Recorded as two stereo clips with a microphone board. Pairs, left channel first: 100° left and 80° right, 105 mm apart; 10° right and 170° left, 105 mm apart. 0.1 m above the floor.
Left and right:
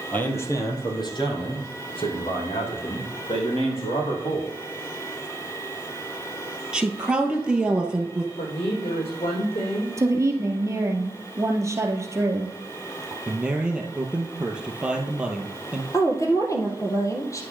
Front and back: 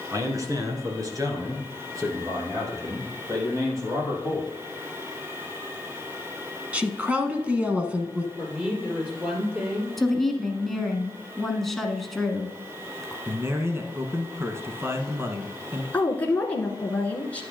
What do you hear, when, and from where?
0.1 s a man speaking: 160° left, 1.7 m; by 4.5 s 110° left, 6 m
6.7 s a woman speaking: 140° right, 1.1 m
8.4 s a woman speaking: 90° left, 4 m
10.0 s a woman speaking: 95° right, 1.3 m
13.3 s a man speaking: 150° right, 1.2 m
15.9 s a woman speaking: 60° left, 1.7 m